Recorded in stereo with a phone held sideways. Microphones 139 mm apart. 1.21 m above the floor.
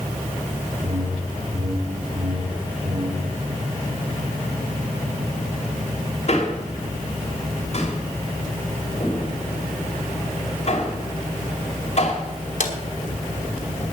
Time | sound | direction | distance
0.8 | a whoosh | 50° right (ahead or behind) | 2 m
6.3 | a man speaking | 50° left (ahead or behind) | 6 m
12.6 | a drawer | 60° left (ahead or behind) | 2.5 m